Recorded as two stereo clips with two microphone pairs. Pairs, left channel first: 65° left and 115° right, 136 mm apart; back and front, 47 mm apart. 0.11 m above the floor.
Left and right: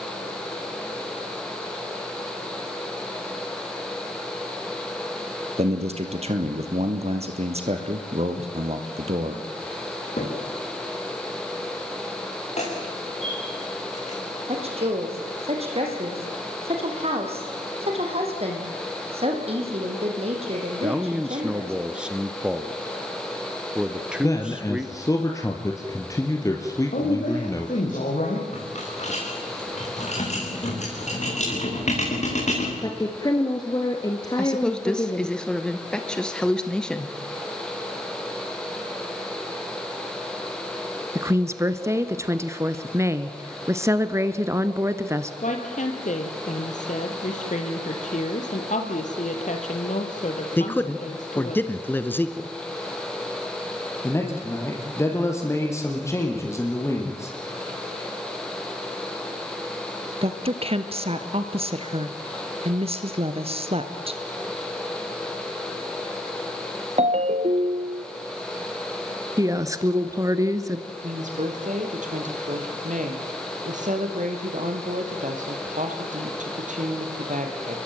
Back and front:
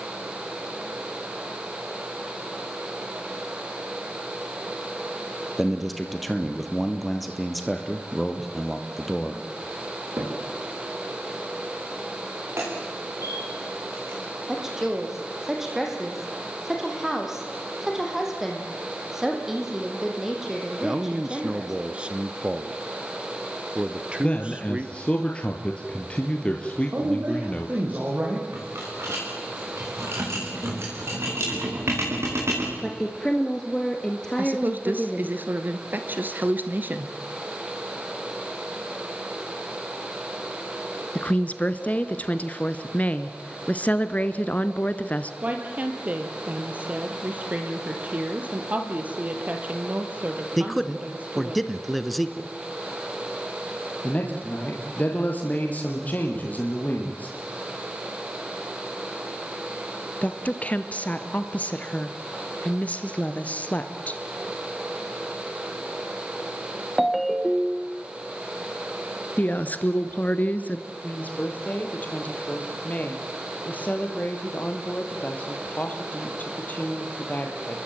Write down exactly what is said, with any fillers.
Then the district attorney, with one glance at the inspector, rose and locked the door. Such jewels, such dresses, such a house, such a husband, so easy and good-natured and Downy and Snowball soon followed. For the two then, sweet as the silver trumpets continued their sweet, oh, lingering notes. Things all right. But the criminals were entirely I suppose this forgiven. Is a sort of infectious hallucination. The Queen's birthday, the twenty-fourth of May, was celebrated on board the vessel. Why can't they, Anne said, restraining her tears and obviously attaching no sort of... They couldn't, or didn't, live as equal. The next night, Daedalus made some changes in the wings. Doctor Kemp sat opposite her, and Missus Levis slept. He asked little parties at the Queen's birthday, the twenty-fourth of May, was celebrated on board the vessel, often to the tune of the bagpipe.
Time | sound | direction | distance
5.6 | a man speaking | 85° right | 3 m
10.2 | a crack | 30° left | 9.5 m
14.5 | a woman speaking | 75° right | 5.5 m
20.8 | a man speaking | 40° right | 1.4 m
24.2 | a man speaking | 125° left | 2 m
26.9 | a man speaking | 55° left | 6 m
28.5 | a rattle | 30° left | 10 m
32.8 | a woman speaking | 110° left | 1.8 m
34.4 | a woman speaking | 20° right | 1.8 m
41.1 | a woman speaking | 165° right | 1.2 m
45.4 | a woman speaking | 60° left | 3.5 m
50.6 | a man speaking | 95° left | 1.4 m
54.0 | a man speaking | 130° left | 4.5 m
60.2 | a woman speaking | 130° right | 1.6 m
67.0 | a ringtone | 85° right | 1.2 m
69.4 | a woman speaking | 165° right | 1.4 m
70.9 | a woman speaking | 125° right | 3.5 m